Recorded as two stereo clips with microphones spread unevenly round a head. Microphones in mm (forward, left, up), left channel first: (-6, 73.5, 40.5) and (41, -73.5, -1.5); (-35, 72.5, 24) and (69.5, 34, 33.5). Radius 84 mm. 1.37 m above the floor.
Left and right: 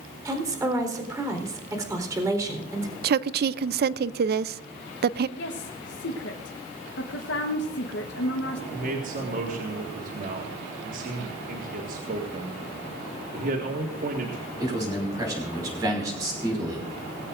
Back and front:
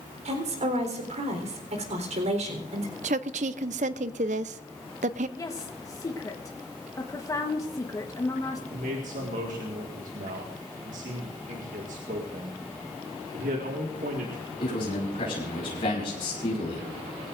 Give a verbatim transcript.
Hence arise surprise, expostulation, and... Chokichi consenting to this, the pa- Yes, secret. A profound secret among us. He made some motion with his mouth. He seemed to think he had spoken. He had only pointed... It was an impression which vanished speedily.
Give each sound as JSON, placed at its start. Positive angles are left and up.
{"t": 0.2, "sound": "a woman speaking", "azimuth_deg": 0, "distance_m": 4.0}
{"t": 3.0, "sound": "a woman speaking", "azimuth_deg": -55, "distance_m": 0.6}
{"t": 5.4, "sound": "a woman speaking", "azimuth_deg": 100, "distance_m": 1.3}
{"t": 8.7, "sound": "a man speaking", "azimuth_deg": -40, "distance_m": 1.9}
{"t": 14.6, "sound": "a man speaking", "azimuth_deg": -140, "distance_m": 5.5}